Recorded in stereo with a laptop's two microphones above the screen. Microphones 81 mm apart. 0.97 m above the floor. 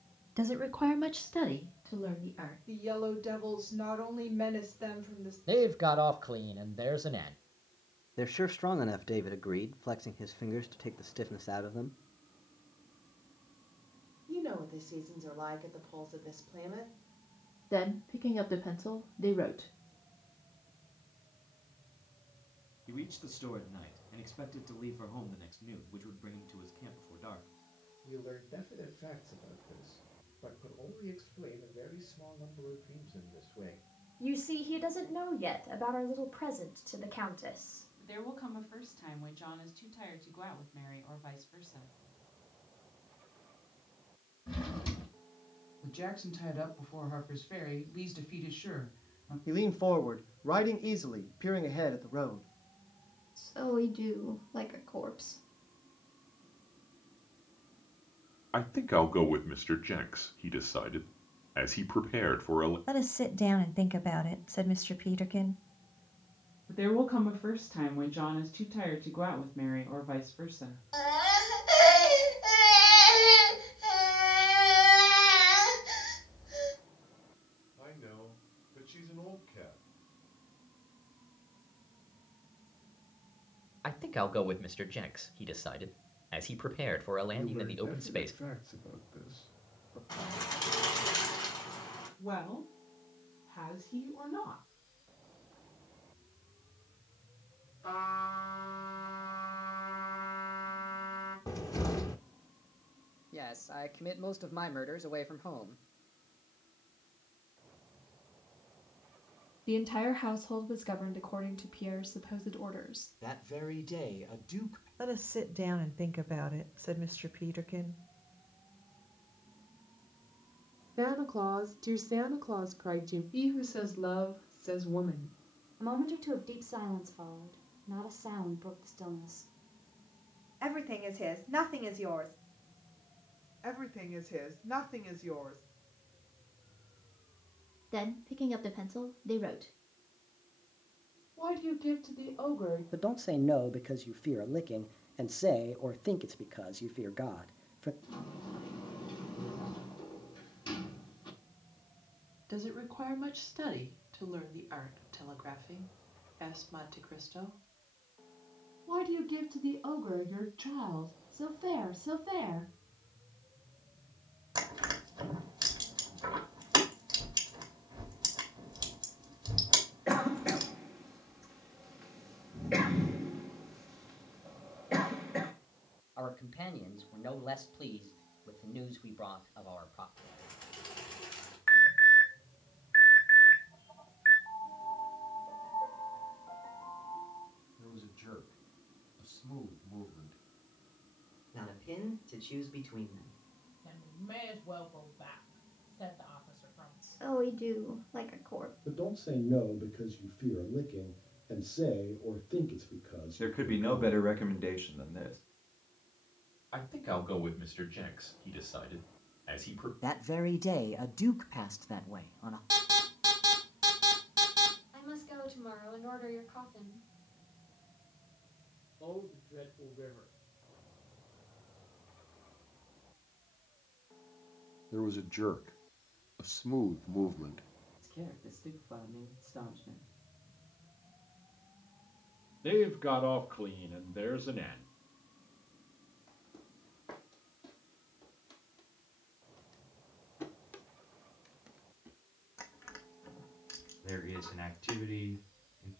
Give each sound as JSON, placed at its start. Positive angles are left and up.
{"t": 0.4, "sound": "a woman speaking", "side_deg": -35, "distance_m": 0.9}
{"t": 2.7, "sound": "a woman speaking", "side_deg": -20, "distance_m": 2.5}
{"t": 5.5, "sound": "a man speaking", "side_deg": -50, "distance_m": 0.7}
{"t": 8.2, "sound": "a man speaking", "side_deg": 50, "distance_m": 0.5}
{"t": 14.3, "sound": "a woman speaking", "side_deg": -40, "distance_m": 1.9}
{"t": 17.7, "sound": "a woman speaking", "side_deg": 35, "distance_m": 0.7}
{"t": 22.9, "sound": "a man speaking", "side_deg": 50, "distance_m": 2.0}
{"t": 28.0, "sound": "a man speaking", "side_deg": 55, "distance_m": 4.5}
{"t": 34.2, "sound": "a woman speaking", "side_deg": 25, "distance_m": 1.5}
{"t": 38.0, "sound": "a woman speaking", "side_deg": 60, "distance_m": 3.0}
{"t": 44.5, "sound": "a drawer", "side_deg": 75, "distance_m": 3.0}
{"t": 45.8, "sound": "a woman speaking", "side_deg": 80, "distance_m": 4.5}
{"t": 49.5, "sound": "a man speaking", "side_deg": 55, "distance_m": 0.8}
{"t": 53.4, "sound": "a woman speaking", "side_deg": 70, "distance_m": 1.3}
{"t": 58.5, "sound": "a man speaking", "side_deg": 30, "distance_m": 0.8}
{"t": 62.9, "sound": "a woman speaking", "side_deg": 30, "distance_m": 0.8}
{"t": 66.7, "sound": "a woman speaking", "side_deg": 25, "distance_m": 1.4}
{"t": 70.9, "sound": "a baby crying", "side_deg": 70, "distance_m": 3.0}
{"t": 77.8, "sound": "a man speaking", "side_deg": 75, "distance_m": 3.5}
{"t": 83.8, "sound": "a man speaking", "side_deg": 10, "distance_m": 0.9}
{"t": 87.3, "sound": "a man speaking", "side_deg": 60, "distance_m": 1.7}
{"t": 90.1, "sound": "a bird", "side_deg": 65, "distance_m": 5.0}
{"t": 92.2, "sound": "a woman speaking", "side_deg": 55, "distance_m": 3.5}
{"t": 97.8, "sound": "a trumpet", "side_deg": 75, "distance_m": 5.0}
{"t": 101.5, "sound": "a cupboard door", "side_deg": 45, "distance_m": 0.8}
{"t": 103.3, "sound": "a man speaking", "side_deg": 45, "distance_m": 0.7}
{"t": 109.7, "sound": "a woman speaking", "side_deg": 65, "distance_m": 1.1}
{"t": 113.2, "sound": "a man speaking", "side_deg": 65, "distance_m": 1.2}
{"t": 115.0, "sound": "a woman speaking", "side_deg": -25, "distance_m": 0.7}
{"t": 121.0, "sound": "a woman speaking", "side_deg": -50, "distance_m": 0.7}
{"t": 123.3, "sound": "a woman speaking", "side_deg": 70, "distance_m": 1.9}
{"t": 125.8, "sound": "a woman speaking", "side_deg": -35, "distance_m": 1.4}
{"t": 130.6, "sound": "a woman speaking", "side_deg": -25, "distance_m": 1.3}
{"t": 133.6, "sound": "a woman speaking", "side_deg": 10, "distance_m": 1.6}
{"t": 137.9, "sound": "a woman speaking", "side_deg": 0, "distance_m": 0.7}
{"t": 141.4, "sound": "a woman speaking", "side_deg": 50, "distance_m": 3.5}
{"t": 142.9, "sound": "a man speaking", "side_deg": 0, "distance_m": 0.5}
{"t": 148.0, "sound": "a sliding door", "side_deg": 70, "distance_m": 1.3}
{"t": 152.5, "sound": "a woman speaking", "side_deg": -35, "distance_m": 1.5}
{"t": 158.9, "sound": "a woman speaking", "side_deg": -65, "distance_m": 1.7}
{"t": 164.6, "sound": "crushing", "side_deg": -55, "distance_m": 1.5}
{"t": 170.1, "sound": "a cough", "side_deg": 5, "distance_m": 1.9}
{"t": 176.2, "sound": "a man speaking", "side_deg": 55, "distance_m": 1.6}
{"t": 180.2, "sound": "a bird", "side_deg": 80, "distance_m": 4.0}
{"t": 181.7, "sound": "an alarm", "side_deg": 35, "distance_m": 1.5}
{"t": 184.5, "sound": "a piano", "side_deg": 55, "distance_m": 0.8}
{"t": 187.8, "sound": "a man speaking", "side_deg": 65, "distance_m": 3.0}
{"t": 191.5, "sound": "a man speaking", "side_deg": 75, "distance_m": 3.0}
{"t": 193.8, "sound": "a woman speaking", "side_deg": 55, "distance_m": 4.5}
{"t": 197.0, "sound": "a woman speaking", "side_deg": 30, "distance_m": 1.6}
{"t": 198.8, "sound": "a man speaking", "side_deg": 85, "distance_m": 3.0}
{"t": 203.4, "sound": "a man speaking", "side_deg": 25, "distance_m": 1.0}
{"t": 206.7, "sound": "a man speaking", "side_deg": 80, "distance_m": 4.5}
{"t": 210.0, "sound": "a man speaking", "side_deg": 40, "distance_m": 0.5}
{"t": 212.7, "sound": "an alarm", "side_deg": -50, "distance_m": 2.0}
{"t": 214.9, "sound": "a woman speaking", "side_deg": 85, "distance_m": 4.0}
{"t": 219.0, "sound": "a man speaking", "side_deg": 55, "distance_m": 4.0}
{"t": 224.9, "sound": "a man speaking", "side_deg": 40, "distance_m": 0.6}
{"t": 228.0, "sound": "a man speaking", "side_deg": 0, "distance_m": 1.8}
{"t": 232.6, "sound": "a man speaking", "side_deg": 20, "distance_m": 1.3}
{"t": 236.3, "sound": "footsteps", "side_deg": 70, "distance_m": 3.0}
{"t": 242.6, "sound": "crushing", "side_deg": 35, "distance_m": 0.9}
{"t": 244.0, "sound": "a man speaking", "side_deg": 50, "distance_m": 2.0}